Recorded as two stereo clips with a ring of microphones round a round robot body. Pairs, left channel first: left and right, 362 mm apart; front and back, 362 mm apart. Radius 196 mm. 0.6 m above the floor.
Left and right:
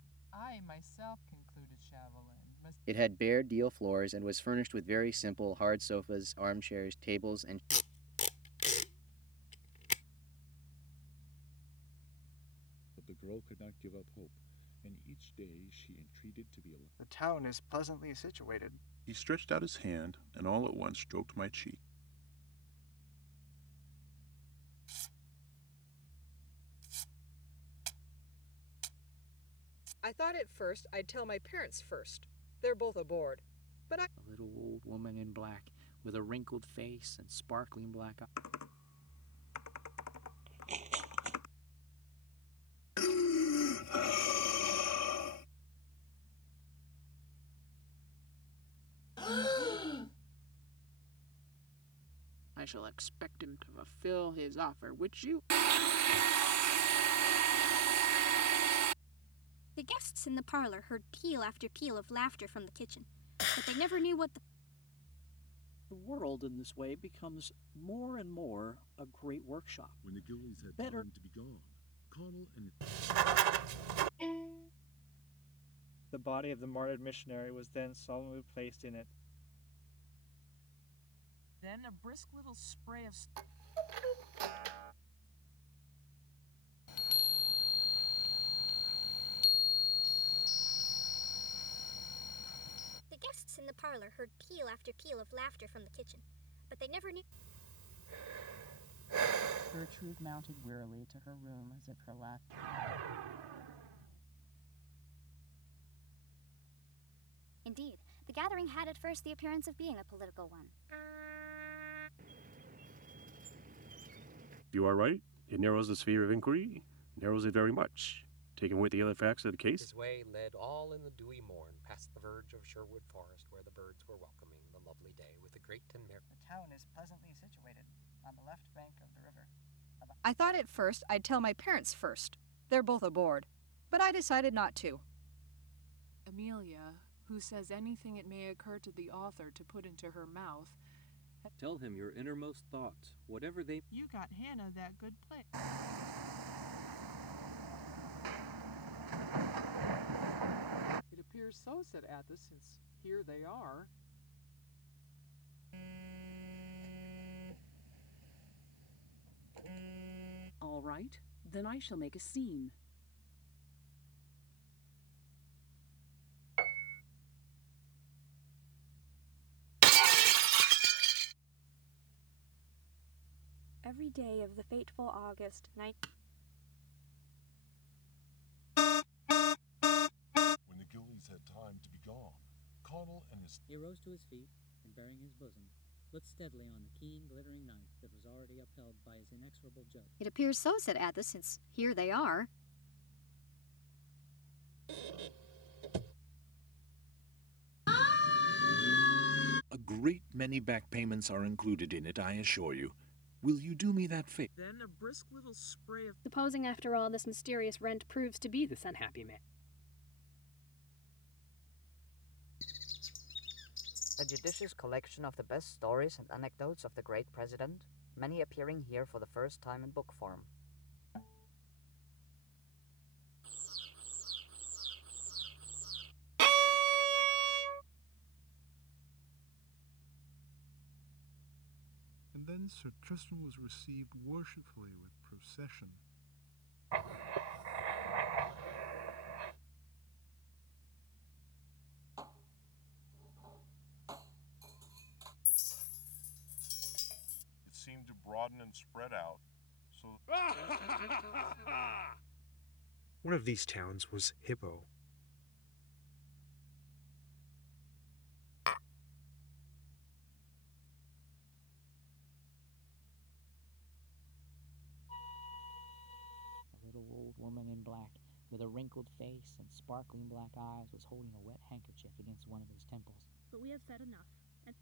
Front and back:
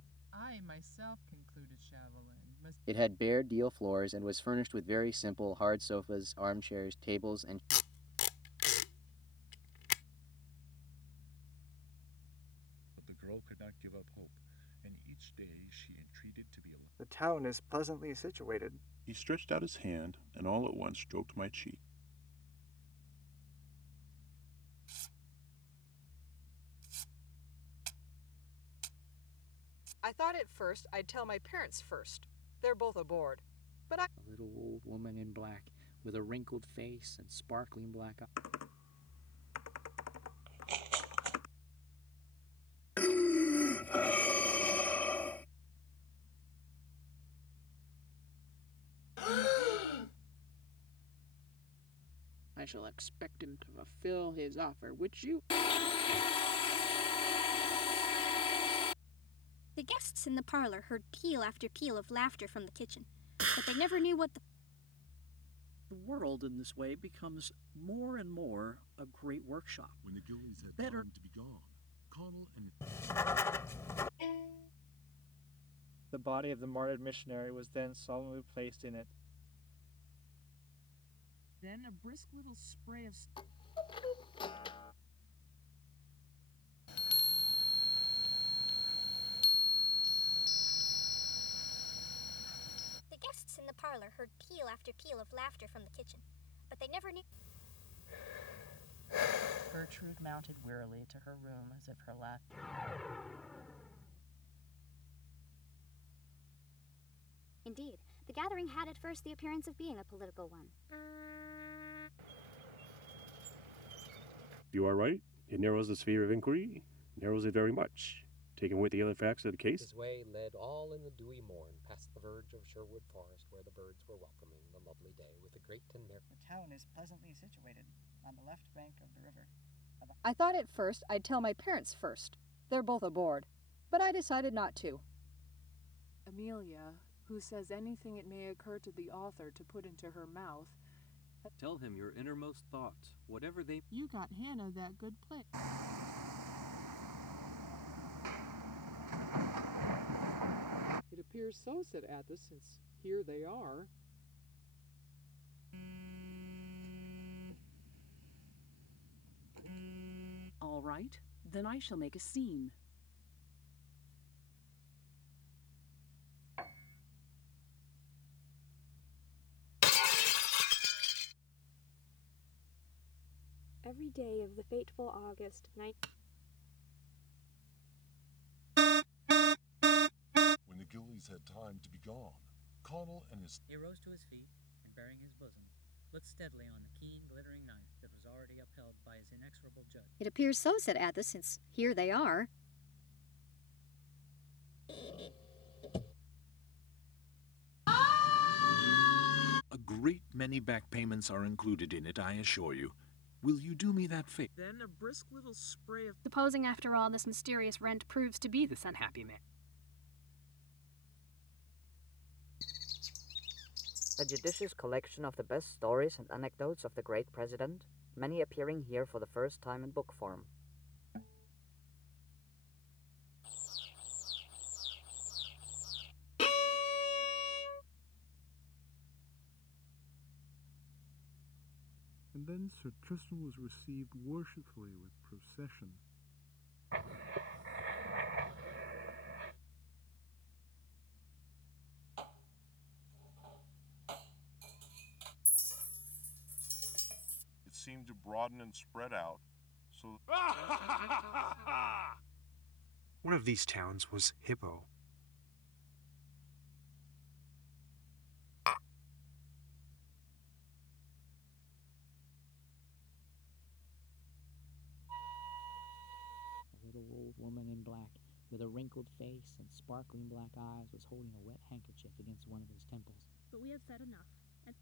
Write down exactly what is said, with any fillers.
I myself, concluded Chauvelin, must... It had bare deal floors and was furnished with very simple hard sofas, armchairs, tables, and... But the girl could not give up hope, and each day she entreated to be allowed. The town is pleasantly situated. He stretched out his hand, and all at once stroked my cheek. I thought at first I'd tell my parents first. They're both aboard. But I... A little old woman in black, with a wrinkled face and sparkling black eyes. I shall expect him to fulfill his offer, which you... The guests in the parlor heard peal after peal of laughter from the kitchen, but they never knew what the... The world in this way becomes more and more a great workshop. When the Gilleys had Better... time to be gone, Connell and... The body of the martyred missionary was then solemnly placed in it. Then a brisk little spray of... The guests in the parlor heard peal after peal of laughter from the kitchen, but they never knew... Gertrude mounted wearily to her room as if her last... Indeed, the gathering had at first the appearance of being a political one. You are right. It narrows the sphere of inquiry, narrows it very much. Taken with the other facts of the case. His way led all in the dewy morn past the verge of Sherwood Forest, where the birds were welcoming the lovely day with a great and merry... The town is pleasantly situated on the left bank of the river. About... I thought at first I'd tell my parents first. They're both aboard. But I decided not to. Amelia, who says anything it may occur to the author to put into her mouth... Tell him your innermost thoughts, whatever they... You got Hannah that good play. It appears so, said Athos, since here they are. All right, then I shall make a scene. Every day of the fateful August night. When the Gilleys had time to be gone, Connell and his... He rose to his feet, and bearing his bosom, looked steadily on the keen, glittering knife that was already upheld by his inexorable judge. It appears so, said Athos, since here they are. A great many back payments are included in it, I assure you. Will you do me that favor? Then a brisk little spray of... Supposing, after all, this mysterious rent proves to be this unhappy man. A judicious collection of the best stories and anecdotes of the great president, many appearing here for the first time in book form. And then Sir Tristram was received worshipfully with procession. It seemed to broaden and spread out, so... One of these towns was Hippo. A little old woman in black, with a wrinkled face and sparkling black eyes, was holding a wet handkerchief against one of his temples. But we have said enough.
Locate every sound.
0.3 s a woman speaking: 125° left
2.9 s a man speaking: 120° right
7.7 s tape being pulled: 20° left
13.0 s a man speaking: 165° left
17.0 s a man speaking: 100° left
19.1 s a man speaking: 125° right
24.9 s tearing paper: 130° right
30.0 s a woman speaking: 25° left
34.2 s a man speaking: 125° right
38.4 s typing on a keyboard: 45° left
40.5 s tearing paper: 165° right
43.0 s breathing: 85° left
49.2 s breathing: 10° left
52.6 s a woman speaking: 120° right
55.5 s a blender: 70° right
59.8 s a woman speaking: 50° left
63.4 s a gunshot: 125° left
65.9 s a man speaking: 155° left
70.0 s a man speaking: 150° left
72.8 s writing: 85° right
74.2 s a violin: 5° left
76.1 s a man speaking: 130° left
81.6 s a woman speaking: 110° right
83.4 s a chime: 80° right
86.9 s a chime: 50° left
93.1 s a woman speaking: 30° right
97.3 s breathing: 50° right
99.7 s a woman speaking: 170° right
102.5 s a whoosh: 90° right
107.7 s a woman speaking: 90° right
110.9 s a trumpet: 80° right
112.2 s a squeak: 160° right
114.7 s a man speaking: 120° right
119.8 s a man speaking: 105° right
126.3 s a man speaking: 110° left
130.2 s a woman speaking: 105° right
136.3 s a woman speaking: 80° right
141.6 s a man speaking: 35° right
143.9 s a woman speaking: 100° left
145.5 s hammering: 135° right
151.1 s a woman speaking: 115° left
155.7 s a phone buzzing: 125° right
160.6 s a woman speaking: 40° left
166.6 s a piano: 95° right
169.8 s breaking glass: 55° right
173.8 s a woman speaking: 70° right
176.0 s tapping: 150° right
178.8 s an alarm: 125° left
180.7 s a man speaking: 90° left
183.7 s a man speaking: 170° left
190.2 s a woman speaking: 55° left
194.9 s a squeak: 75° right
197.9 s a siren: 30° left
199.7 s a man speaking: 35° right
204.6 s a woman speaking: 45° left
206.2 s a woman speaking: 155° left
212.6 s a bird: 30° left
214.2 s a man speaking: 95° left
221.2 s a guitar: 115° left
223.4 s an alarm: 35° right
226.4 s a violin: 75° right
232.3 s a man speaking: 95° right
236.9 s writing: 120° right
242.2 s dishes clattering: 170° right
245.4 s a clink: 95° left
247.7 s a man speaking: 90° left
250.3 s laughter: 30° left
253.2 s a man speaking: 150° left
258.7 s tapping: 35° left
265.1 s a flute: 165° left
266.7 s a man speaking: 60° right
273.5 s a woman speaking: 55° right